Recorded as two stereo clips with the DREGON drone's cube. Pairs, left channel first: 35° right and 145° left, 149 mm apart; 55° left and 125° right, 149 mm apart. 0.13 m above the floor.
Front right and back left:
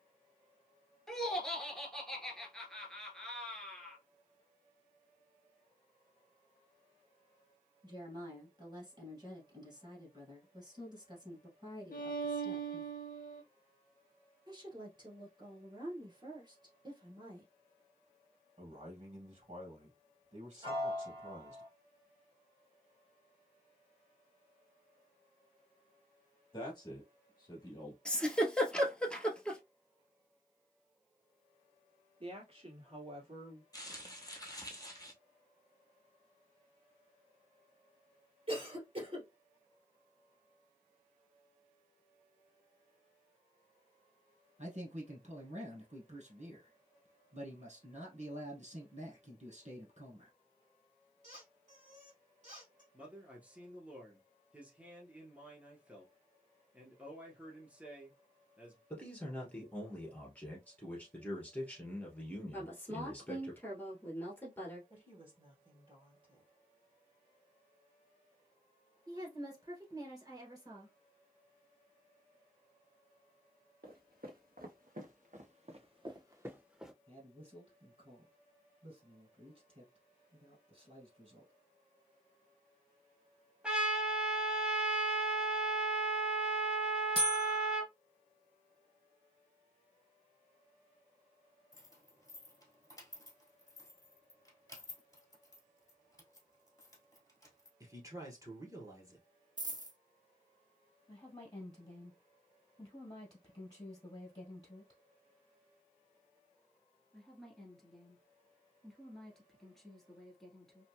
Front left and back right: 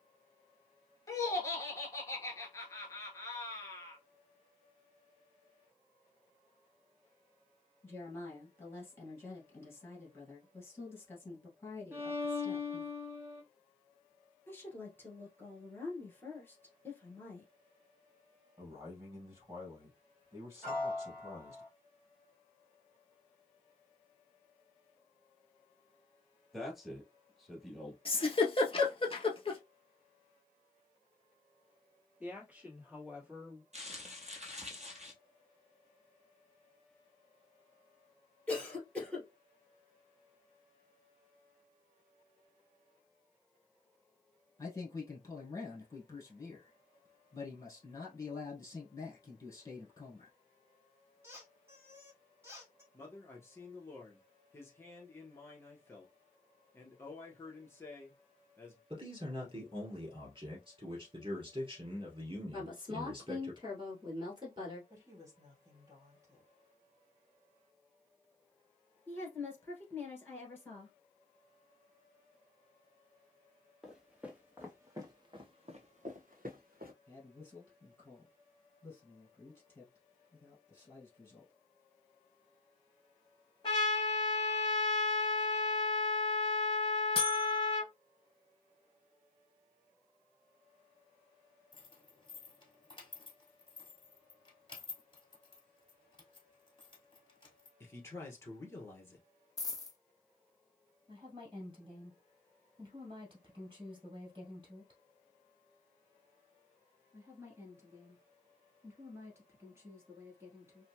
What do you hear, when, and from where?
1.1 s laughter: 50° left, 1.1 m
7.8 s a woman speaking: 115° left, 1.9 m
11.9 s a violin: 50° right, 0.6 m
14.5 s a woman speaking: 120° left, 1.2 m
18.6 s a man speaking: 175° left, 2.5 m
20.6 s a piano: 130° left, 2 m
26.5 s a man speaking: 35° right, 1.4 m
28.1 s a giggle: 45° left, 0.7 m
32.2 s a woman speaking: 160° left, 1.7 m
33.7 s crumpling: 95° right, 0.8 m
38.5 s a cough: 135° left, 2.0 m
44.6 s a man speaking: 120° left, 2 m
51.2 s a squeak: 165° left, 2.0 m
52.9 s a man speaking: 85° left, 1.1 m
58.9 s a man speaking: 110° right, 1.8 m
62.5 s a woman speaking: 100° right, 1.4 m
64.9 s a woman speaking: straight behind, 2 m
69.1 s a woman speaking: 115° left, 1.6 m
73.8 s footsteps: 150° left, 1.5 m; by 76.9 s 125° right, 0.9 m
77.1 s a man speaking: 120° left, 2.5 m
83.6 s a trumpet: 70° left, 1.2 m
87.2 s a buzzer: 105° left, 1.2 m
91.7 s keys jangling: 20° left, 1.2 m
97.8 s a man speaking: 110° left, 1.1 m
99.6 s a dropped coin: 120° left, 0.7 m
101.1 s a woman speaking: 85° right, 1.6 m
107.1 s a woman speaking: 120° right, 1.4 m